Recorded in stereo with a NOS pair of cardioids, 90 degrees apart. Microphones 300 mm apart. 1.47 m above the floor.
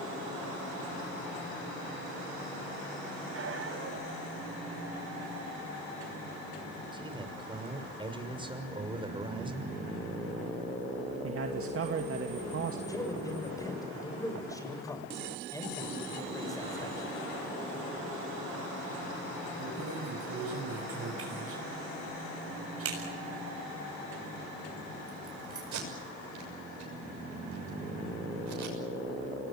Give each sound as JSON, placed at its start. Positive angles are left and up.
{"t": 3.3, "sound": "a squeak", "azimuth_deg": -50, "distance_m": 4.5}
{"t": 6.9, "sound": "a man speaking", "azimuth_deg": -15, "distance_m": 6.0}
{"t": 11.2, "sound": "a man speaking", "azimuth_deg": -50, "distance_m": 2.5}
{"t": 12.9, "sound": "a man speaking", "azimuth_deg": 10, "distance_m": 6.5}
{"t": 19.6, "sound": "keys jangling", "azimuth_deg": -50, "distance_m": 7.5}
{"t": 25.7, "sound": "tape being pulled", "azimuth_deg": -65, "distance_m": 6.5}